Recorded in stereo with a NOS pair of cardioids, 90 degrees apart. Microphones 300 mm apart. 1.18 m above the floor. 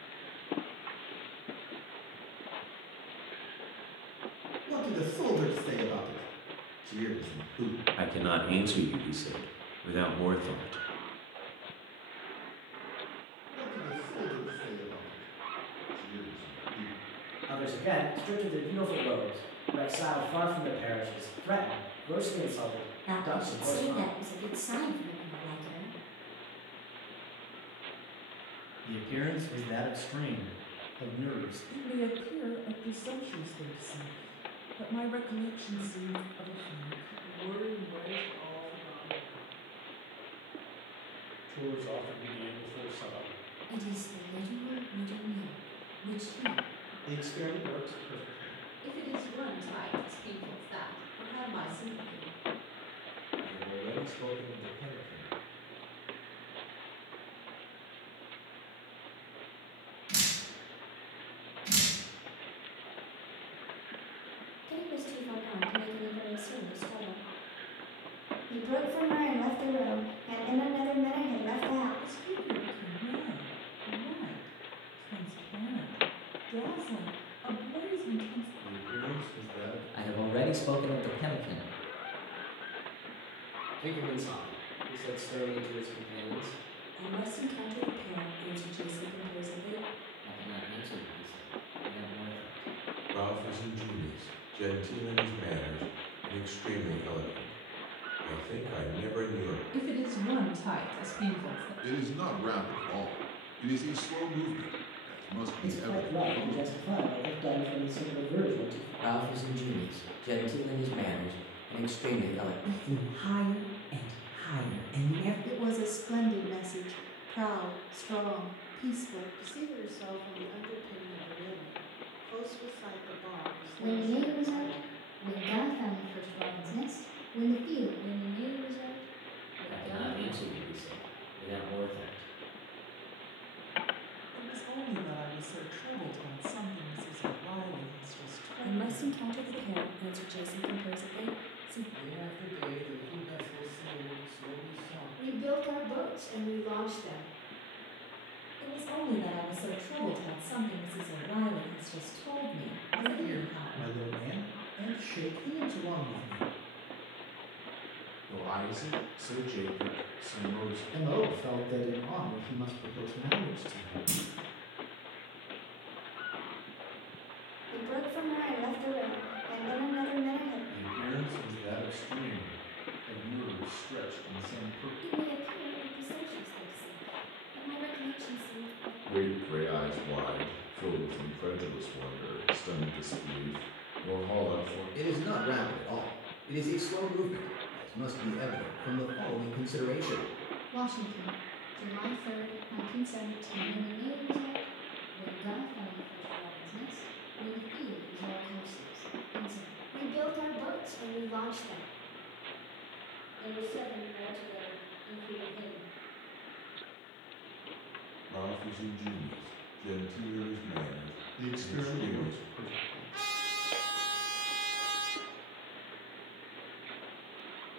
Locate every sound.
4.7 s a man speaking: 50° right, 0.9 m
8.0 s a man speaking: 65° right, 0.5 m
13.5 s a man speaking: 65° right, 1.1 m
17.5 s a man speaking: 55° right, 1.3 m
23.1 s a woman speaking: 30° right, 1.3 m
28.9 s a man speaking: 50° left, 0.7 m
31.7 s a woman speaking: 5° left, 0.7 m
37.2 s a woman speaking: 30° right, 1.3 m
41.5 s a man speaking: 20° right, 0.9 m
43.7 s a woman speaking: 70° right, 0.9 m
47.0 s a man speaking: 60° right, 1.0 m
48.8 s a woman speaking: 45° right, 1.0 m
53.4 s a man speaking: 40° right, 0.7 m
60.1 s dripping: 65° right, 1.0 m
64.7 s a woman speaking: 70° left, 0.7 m
68.5 s a woman speaking: 25° right, 1.2 m
72.0 s a woman speaking: 15° left, 0.6 m
78.6 s a man speaking: 40° right, 1.0 m
79.9 s a man speaking: 50° left, 0.7 m
83.8 s a man speaking: 50° right, 1.0 m
87.0 s a woman speaking: 40° right, 1.0 m
90.2 s a man speaking: 30° right, 1.5 m
93.1 s a man speaking: 50° right, 1.1 m
99.7 s a woman speaking: 35° right, 1.4 m
101.8 s a man speaking: 55° right, 0.6 m
105.6 s a man speaking: 40° right, 1.4 m
109.0 s a man speaking: 70° left, 0.7 m
112.7 s a woman speaking: 25° right, 0.5 m
115.5 s a woman speaking: straight ahead, 0.8 m
119.4 s a woman speaking: 50° right, 1.0 m
123.8 s a woman speaking: 70° right, 0.9 m
128.0 s a woman speaking: 65° right, 0.7 m
129.7 s a man speaking: 25° right, 0.8 m
134.3 s a woman speaking: 50° right, 0.6 m
138.6 s a woman speaking: 40° right, 0.5 m
141.9 s a man speaking: 35° right, 1.4 m
145.2 s a woman speaking: 45° right, 1.0 m
148.6 s a woman speaking: 30° left, 0.6 m
153.0 s a man speaking: 30° right, 0.5 m
158.3 s a man speaking: 40° right, 0.8 m
160.9 s a man speaking: 35° right, 0.9 m
164.1 s a clunk: 45° right, 1.2 m
167.7 s a woman speaking: 55° right, 1.1 m
170.7 s a man speaking: 20° right, 1.0 m
175.0 s a woman speaking: 40° right, 0.7 m
179.1 s a man speaking: 50° left, 0.6 m
184.9 s a man speaking: 30° left, 0.5 m
190.7 s a woman speaking: 65° right, 0.5 m
193.6 s a woman speaking: 30° right, 1.5 m
199.9 s a woman speaking: 55° right, 1.3 m
203.4 s a woman speaking: 70° right, 1.3 m
208.3 s a man speaking: 20° left, 0.6 m
211.4 s a man speaking: 60° right, 0.8 m
213.1 s a trumpet: 45° right, 0.6 m